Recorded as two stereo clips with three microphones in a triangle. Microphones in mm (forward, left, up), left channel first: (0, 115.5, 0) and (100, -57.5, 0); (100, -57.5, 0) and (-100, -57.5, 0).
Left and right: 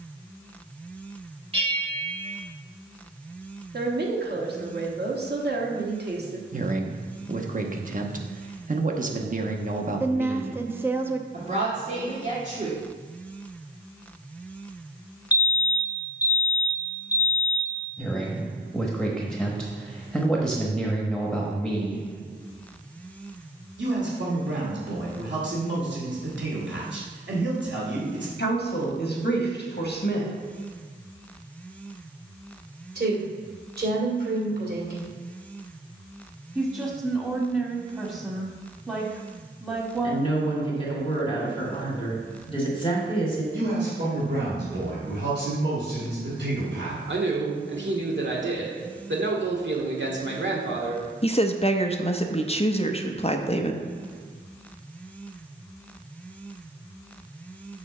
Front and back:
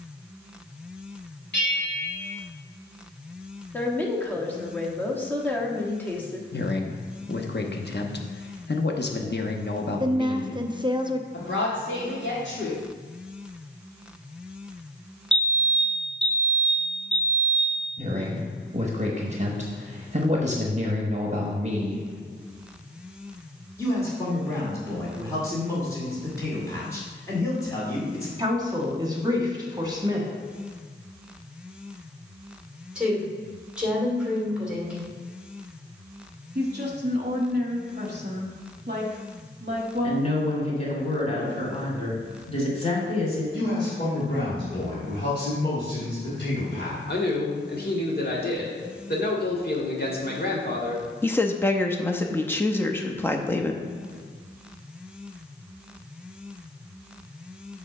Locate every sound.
1.5 s a bell: straight ahead, 1.9 m
3.7 s a woman speaking: 80° right, 1.3 m
6.5 s a man speaking: 15° right, 0.8 m
10.0 s a woman speaking: 130° right, 0.5 m
11.3 s a woman speaking: 15° right, 1.8 m
15.3 s a fire alarm: 85° left, 1.4 m
18.0 s a man speaking: 155° right, 1.0 m
23.8 s a man speaking: 75° right, 2.0 m
28.4 s a woman speaking: 115° left, 1.4 m
33.0 s a woman speaking: 95° right, 2 m
36.5 s a woman speaking: 130° right, 1.1 m
40.0 s a woman speaking: 55° left, 2.5 m
43.5 s a man speaking: 40° right, 2.5 m
47.1 s a man speaking: 40° right, 1.6 m
51.2 s a woman speaking: 75° left, 0.6 m